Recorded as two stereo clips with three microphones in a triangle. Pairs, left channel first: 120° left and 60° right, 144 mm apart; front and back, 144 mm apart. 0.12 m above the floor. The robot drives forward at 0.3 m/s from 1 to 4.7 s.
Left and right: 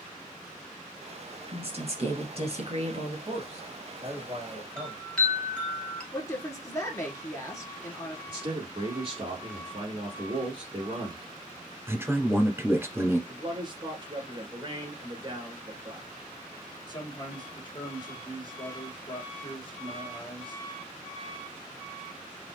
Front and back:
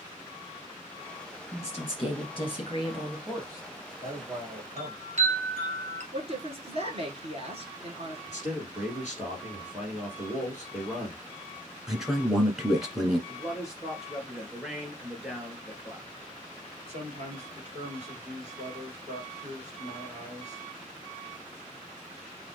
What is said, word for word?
Instance gave a disagreeable report. That was why I would come. What difference does that make, he asked, in honor. Instead of bravely stopping and fighting off the wolves, they run. I try one or two explanations. The runners' thoughts represent the rain and the down the cloud. Sometimes the terms of these letters brought tears to my eyes.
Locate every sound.
1.5 s a woman speaking: 35° right, 2.5 m; by 3.2 s 45° right, 2 m
3.3 s a man speaking: 110° right, 2.5 m; by 5.0 s 120° right, 2.5 m
4.8 s a chime: 160° right, 1.5 m
6.1 s a woman speaking: straight behind, 1.6 m
8.3 s a man speaking: 105° right, 2.5 m
11.9 s a man speaking: 100° right, 1.4 m
13.3 s a man speaking: 95° right, 2 m
16.9 s a man speaking: 170° left, 2.5 m